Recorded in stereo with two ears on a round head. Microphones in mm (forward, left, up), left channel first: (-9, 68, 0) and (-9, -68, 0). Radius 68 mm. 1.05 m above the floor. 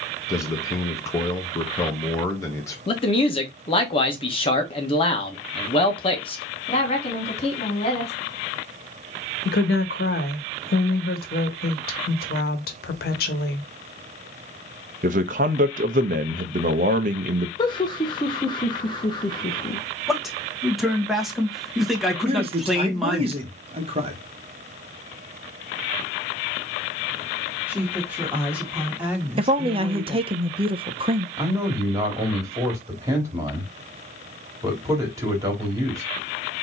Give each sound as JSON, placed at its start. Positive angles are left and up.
{"t": 0.3, "sound": "a man speaking", "side_deg": 20, "distance_m": 1.0}
{"t": 2.9, "sound": "a man speaking", "side_deg": 35, "distance_m": 1.3}
{"t": 6.7, "sound": "a woman speaking", "side_deg": 40, "distance_m": 2.0}
{"t": 9.4, "sound": "a woman speaking", "side_deg": 70, "distance_m": 1.2}
{"t": 15.0, "sound": "a man speaking", "side_deg": -50, "distance_m": 0.8}
{"t": 17.6, "sound": "laughter", "side_deg": 30, "distance_m": 0.9}
{"t": 20.1, "sound": "a man speaking", "side_deg": 0, "distance_m": 1.1}
{"t": 22.3, "sound": "a man speaking", "side_deg": -40, "distance_m": 1.2}
{"t": 27.7, "sound": "a woman speaking", "side_deg": -10, "distance_m": 1.5}
{"t": 29.4, "sound": "a woman speaking", "side_deg": -35, "distance_m": 0.6}
{"t": 31.4, "sound": "a man speaking", "side_deg": -20, "distance_m": 2.0}